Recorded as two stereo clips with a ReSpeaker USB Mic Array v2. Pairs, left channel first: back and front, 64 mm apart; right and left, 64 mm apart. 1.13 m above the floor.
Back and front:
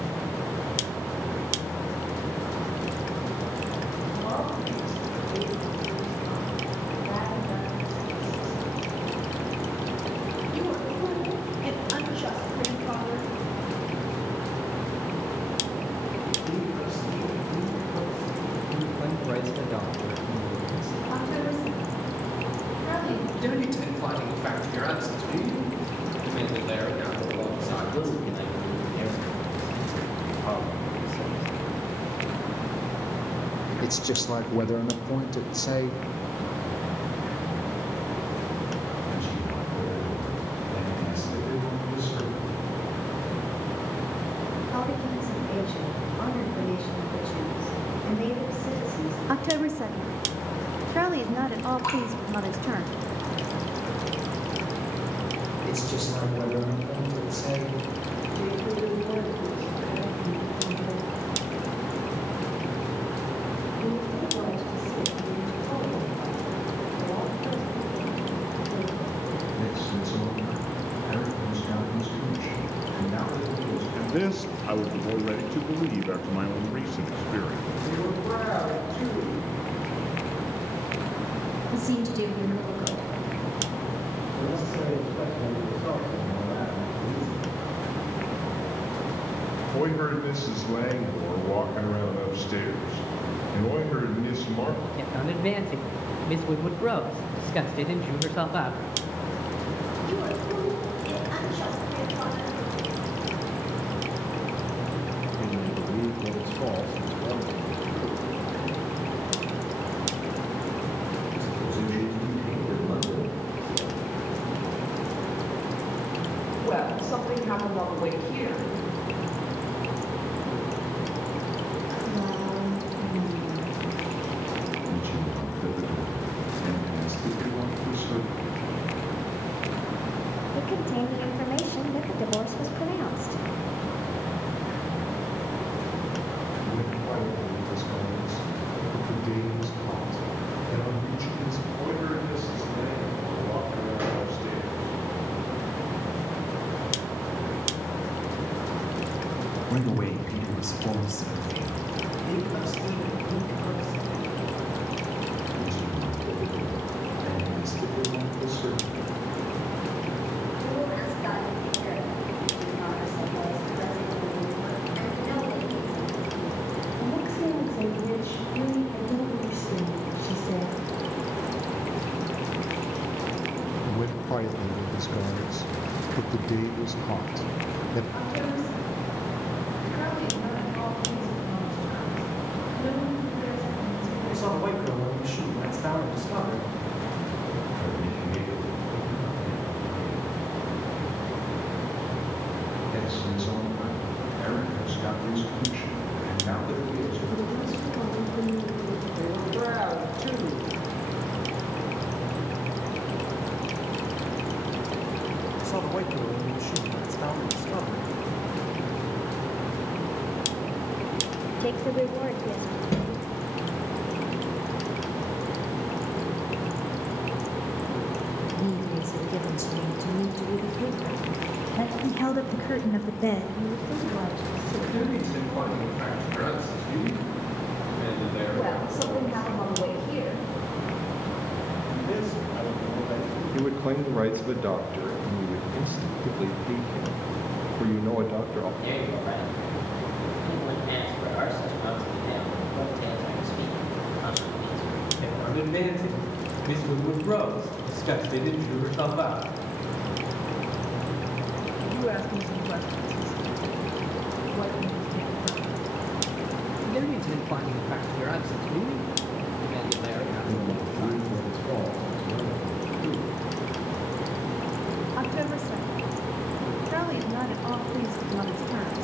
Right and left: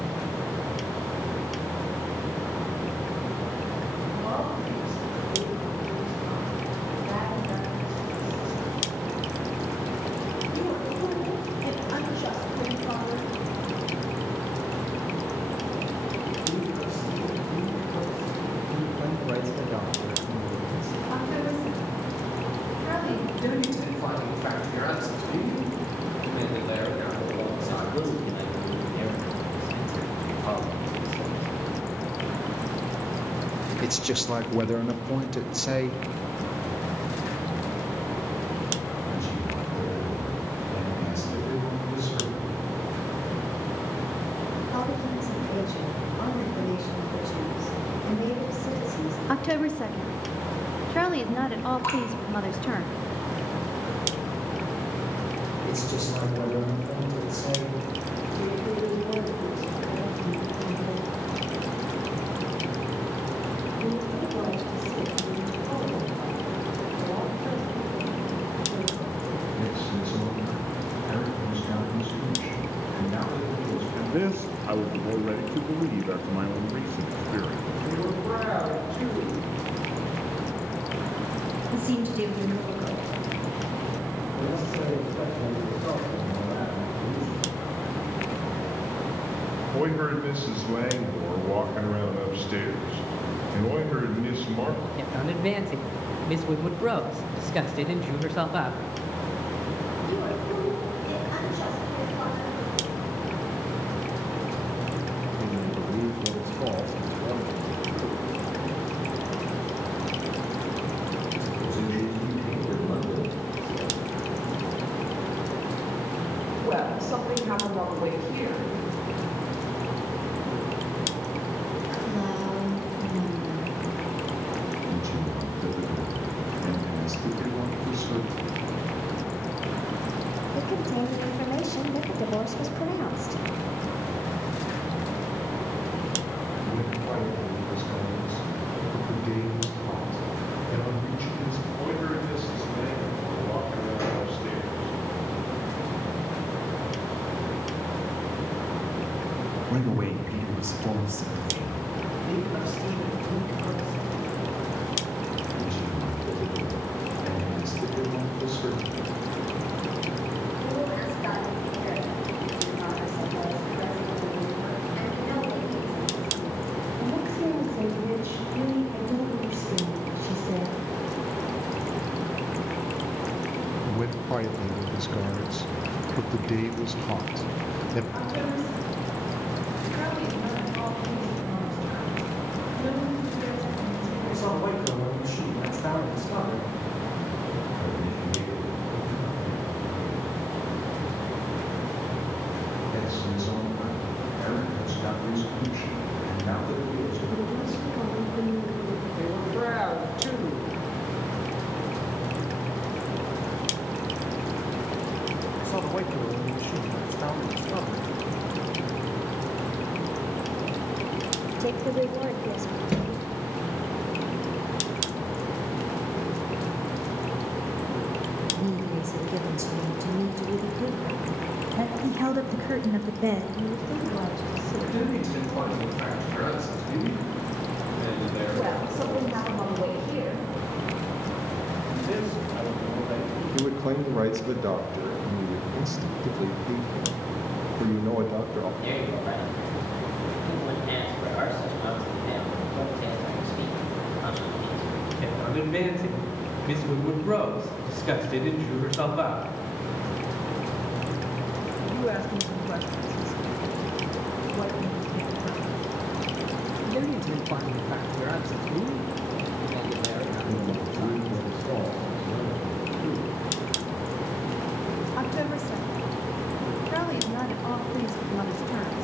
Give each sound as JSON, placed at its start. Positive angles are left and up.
{"t": 4.1, "sound": "a woman speaking", "azimuth_deg": 160, "distance_m": 4.5}
{"t": 10.5, "sound": "a woman speaking", "azimuth_deg": -80, "distance_m": 1.8}
{"t": 16.5, "sound": "a man speaking", "azimuth_deg": -75, "distance_m": 3.5}
{"t": 18.7, "sound": "a man speaking", "azimuth_deg": 75, "distance_m": 0.8}
{"t": 21.1, "sound": "a woman speaking", "azimuth_deg": -160, "distance_m": 5.5}
{"t": 23.4, "sound": "a man speaking", "azimuth_deg": -100, "distance_m": 2.5}
{"t": 27.7, "sound": "a man speaking", "azimuth_deg": -140, "distance_m": 1.5}
{"t": 33.8, "sound": "a man speaking", "azimuth_deg": 170, "distance_m": 0.5}
{"t": 39.1, "sound": "a man speaking", "azimuth_deg": -135, "distance_m": 5.0}
{"t": 44.7, "sound": "a woman speaking", "azimuth_deg": -110, "distance_m": 1.9}
{"t": 49.3, "sound": "a woman speaking", "azimuth_deg": -25, "distance_m": 0.5}
{"t": 51.8, "sound": "dripping", "azimuth_deg": -140, "distance_m": 1.4}
{"t": 55.6, "sound": "a man speaking", "azimuth_deg": -90, "distance_m": 3.5}
{"t": 58.3, "sound": "a woman speaking", "azimuth_deg": -115, "distance_m": 4.0}
{"t": 63.8, "sound": "a woman speaking", "azimuth_deg": 180, "distance_m": 2.5}
{"t": 69.6, "sound": "a man speaking", "azimuth_deg": -155, "distance_m": 5.5}
{"t": 74.0, "sound": "a man speaking", "azimuth_deg": 95, "distance_m": 0.7}
{"t": 77.8, "sound": "a woman speaking", "azimuth_deg": 155, "distance_m": 3.5}
{"t": 81.7, "sound": "a woman speaking", "azimuth_deg": 30, "distance_m": 1.6}
{"t": 84.3, "sound": "a man speaking", "azimuth_deg": -140, "distance_m": 4.5}
{"t": 89.7, "sound": "a man speaking", "azimuth_deg": 150, "distance_m": 1.3}
{"t": 94.8, "sound": "a man speaking", "azimuth_deg": 150, "distance_m": 0.6}
{"t": 100.0, "sound": "a woman speaking", "azimuth_deg": -90, "distance_m": 3.5}
{"t": 105.4, "sound": "a man speaking", "azimuth_deg": 125, "distance_m": 1.0}
{"t": 111.4, "sound": "a man speaking", "azimuth_deg": -55, "distance_m": 3.0}
{"t": 116.6, "sound": "a woman speaking", "azimuth_deg": 125, "distance_m": 2.0}
{"t": 121.9, "sound": "a woman speaking", "azimuth_deg": 5, "distance_m": 1.6}
{"t": 124.9, "sound": "a man speaking", "azimuth_deg": 55, "distance_m": 1.0}
{"t": 130.6, "sound": "a woman speaking", "azimuth_deg": -125, "distance_m": 0.8}
{"t": 136.6, "sound": "a man speaking", "azimuth_deg": -155, "distance_m": 2.5}
{"t": 141.8, "sound": "a man speaking", "azimuth_deg": -20, "distance_m": 2.5}
{"t": 144.0, "sound": "a gunshot", "azimuth_deg": -60, "distance_m": 3.5}
{"t": 149.7, "sound": "a man speaking", "azimuth_deg": 140, "distance_m": 1.1}
{"t": 152.3, "sound": "a man speaking", "azimuth_deg": 150, "distance_m": 2.0}
{"t": 155.6, "sound": "a man speaking", "azimuth_deg": -20, "distance_m": 3.0}
{"t": 160.6, "sound": "a woman speaking", "azimuth_deg": -140, "distance_m": 3.0}
{"t": 167.0, "sound": "a woman speaking", "azimuth_deg": 135, "distance_m": 5.0}
{"t": 173.9, "sound": "a man speaking", "azimuth_deg": -175, "distance_m": 0.6}
{"t": 178.1, "sound": "a woman speaking", "azimuth_deg": 180, "distance_m": 4.5}
{"t": 184.3, "sound": "a man speaking", "azimuth_deg": -85, "distance_m": 3.5}
{"t": 187.8, "sound": "a man speaking", "azimuth_deg": -110, "distance_m": 4.0}
{"t": 192.9, "sound": "a man speaking", "azimuth_deg": -105, "distance_m": 3.5}
{"t": 197.3, "sound": "a woman speaking", "azimuth_deg": 175, "distance_m": 1.5}
{"t": 199.1, "sound": "a woman speaking", "azimuth_deg": 0, "distance_m": 1.5}
{"t": 205.6, "sound": "a man speaking", "azimuth_deg": -145, "distance_m": 0.8}
{"t": 211.6, "sound": "a woman speaking", "azimuth_deg": 120, "distance_m": 0.5}
{"t": 212.9, "sound": "a thud", "azimuth_deg": 165, "distance_m": 2.0}
{"t": 218.5, "sound": "a woman speaking", "azimuth_deg": 130, "distance_m": 1.0}
{"t": 222.0, "sound": "a woman speaking", "azimuth_deg": 135, "distance_m": 0.6}
{"t": 223.6, "sound": "a woman speaking", "azimuth_deg": -70, "distance_m": 1.2}
{"t": 224.8, "sound": "a man speaking", "azimuth_deg": -125, "distance_m": 2.0}
{"t": 228.5, "sound": "a woman speaking", "azimuth_deg": 145, "distance_m": 1.3}
{"t": 231.9, "sound": "a man speaking", "azimuth_deg": 155, "distance_m": 2.5}
{"t": 233.5, "sound": "a man speaking", "azimuth_deg": 65, "distance_m": 0.8}
{"t": 238.8, "sound": "a man speaking", "azimuth_deg": -145, "distance_m": 2.5}
{"t": 245.1, "sound": "a man speaking", "azimuth_deg": -170, "distance_m": 1.9}
{"t": 251.9, "sound": "a woman speaking", "azimuth_deg": -135, "distance_m": 1.1}
{"t": 256.9, "sound": "a man speaking", "azimuth_deg": 75, "distance_m": 0.5}
{"t": 260.5, "sound": "a man speaking", "azimuth_deg": -120, "distance_m": 1.0}
{"t": 265.2, "sound": "a woman speaking", "azimuth_deg": -45, "distance_m": 0.8}